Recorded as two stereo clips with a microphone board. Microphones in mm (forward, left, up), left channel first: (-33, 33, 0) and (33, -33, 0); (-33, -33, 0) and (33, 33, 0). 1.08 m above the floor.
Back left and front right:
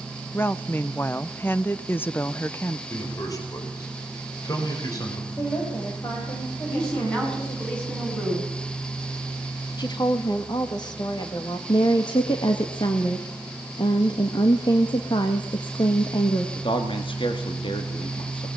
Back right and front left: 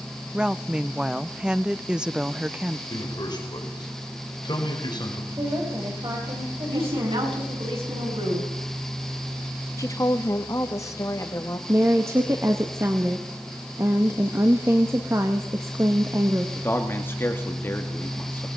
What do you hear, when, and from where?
0.3 s a woman speaking: 115° left, 0.6 m
2.9 s a man speaking: 175° right, 5 m
5.4 s a woman speaking: 85° left, 5.5 m
6.7 s a woman speaking: 55° left, 9 m
9.8 s a woman speaking: 175° left, 2 m
11.7 s a woman speaking: 105° left, 1.6 m
16.6 s a man speaking: 160° left, 1.9 m